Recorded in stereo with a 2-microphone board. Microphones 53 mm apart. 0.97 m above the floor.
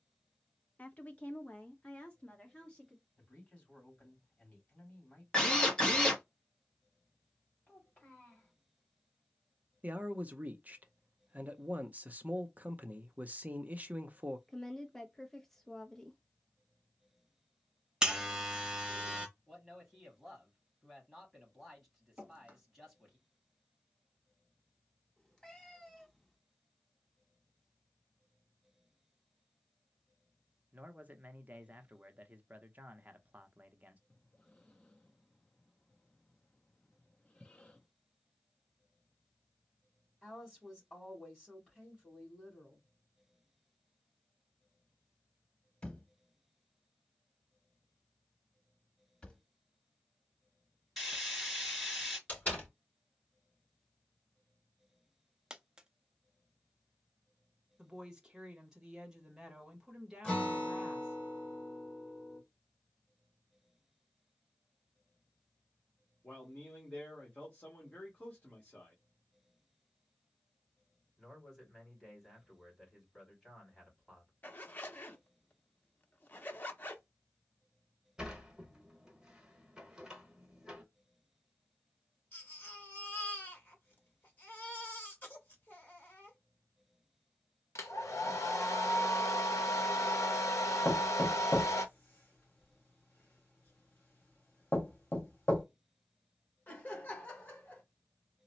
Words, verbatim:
After we came away, I asked Mother how she could... The breaches were open, and the enemy might... The hour was reached, and at once a small company was seen issuing forth, commended by perfect suavity. What knoweth he of love, who hath not been obliged to despise just what he... Nor was it many days afterward that his brother John had a plot laid against him. Alice was always so painfully literal. The boys carried him to the edge of the meadow and put him down on the grass. While kneeling there, I felt someone very close to my side. Nor was it many days afterward that his brother John had a plot.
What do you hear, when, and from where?
0.8 s a woman speaking: 30° left (ahead or behind), 0.6 m; by 3.1 s 20° left (ahead or behind), 1.7 m
3.2 s a man speaking: 25° left (ahead or behind), 3 m
5.3 s a drill: 15° left (ahead or behind), 1.1 m
7.7 s a child speaking: 30° left (ahead or behind), 2.5 m
9.8 s a man speaking: 30° right (ahead or behind), 0.5 m
14.5 s a woman speaking: 5° left (ahead or behind), 0.6 m
18.0 s a buzzer: 15° right (ahead or behind), 0.7 m
19.5 s a man speaking: centre (ahead or behind), 2 m
22.2 s dripping: 25° right (ahead or behind), 1.3 m
25.2 s a cat meowing: 20° left (ahead or behind), 1.8 m
30.7 s a man speaking: 30° right (ahead or behind), 0.6 m
34.1 s breathing: 20° left (ahead or behind), 0.5 m
40.2 s a woman speaking: 10° left (ahead or behind), 2.5 m
45.8 s a thud: 20° left (ahead or behind), 0.8 m
51.0 s frying: 5° left (ahead or behind), 3 m
52.3 s a door slam: 25° left (ahead or behind), 2.5 m
55.5 s a dropped coin: 15° right (ahead or behind), 0.5 m
57.8 s a woman speaking: 10° right (ahead or behind), 1.3 m
60.2 s a guitar: 15° left (ahead or behind), 3 m
66.2 s a man speaking: 30° left (ahead or behind), 1.4 m
71.2 s a man speaking: 5° left (ahead or behind), 2.5 m
74.4 s a zipper: 40° left (ahead or behind), 0.6 m
78.2 s a sliding door: 10° right (ahead or behind), 1.1 m
82.3 s a baby crying: 35° left (ahead or behind), 1.4 m
87.8 s a hair dryer: 70° left (ahead or behind), 0.8 m
90.8 s knocking: 35° left (ahead or behind), 1.8 m
96.7 s laughter: 30° left (ahead or behind), 1.4 m